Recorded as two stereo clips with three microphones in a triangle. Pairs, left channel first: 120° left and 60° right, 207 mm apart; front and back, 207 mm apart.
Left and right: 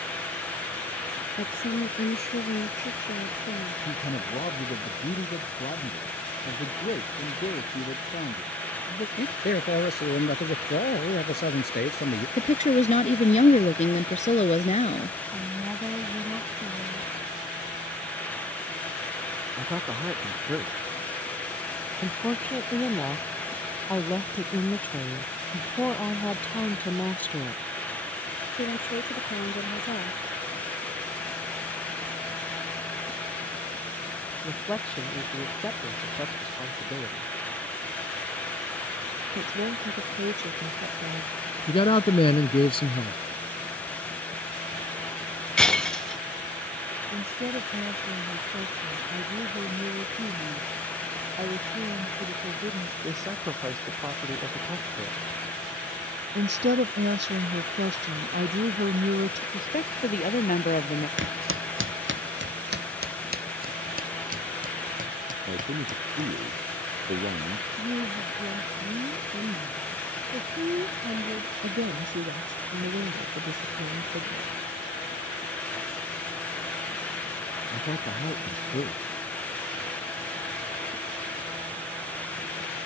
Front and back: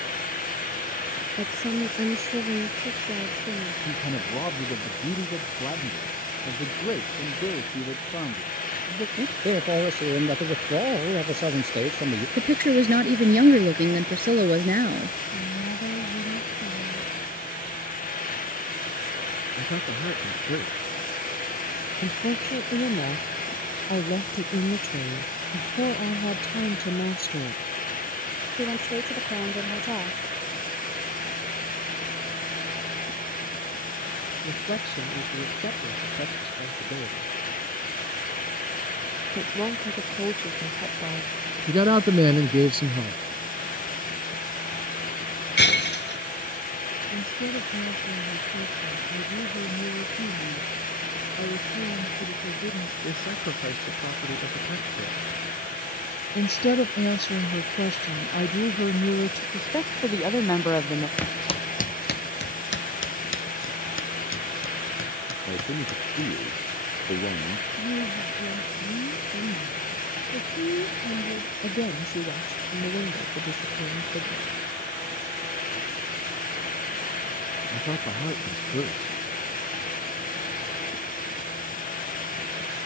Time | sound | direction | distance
1.4 | a woman speaking | 110° left | ?
3.9 | a man speaking | 70° left | ?
9.2 | a man speaking | 130° left | ?
12.4 | a woman speaking | 165° left | ?
15.3 | a woman speaking | 30° left | ?
19.6 | a man speaking | 20° left | ?
22.0 | a woman speaking | 40° left | ?
28.6 | a woman speaking | 75° left | ?
34.4 | a man speaking | 35° left | ?
39.4 | a woman speaking | 80° right | ?
41.7 | a man speaking | 145° left | ?
45.6 | breaking glass | 35° left | ?
47.1 | a woman speaking | straight ahead | ?
53.0 | a man speaking | 15° left | ?
56.4 | a woman speaking | 30° right | ?
59.5 | a woman speaking | 75° left | ?
61.2 | footsteps | 85° right | ?
65.5 | a man speaking | 30° right | ?
67.8 | a woman speaking | 5° right | ?
71.6 | a woman speaking | 40° right | ?
77.7 | a man speaking | 65° left | ?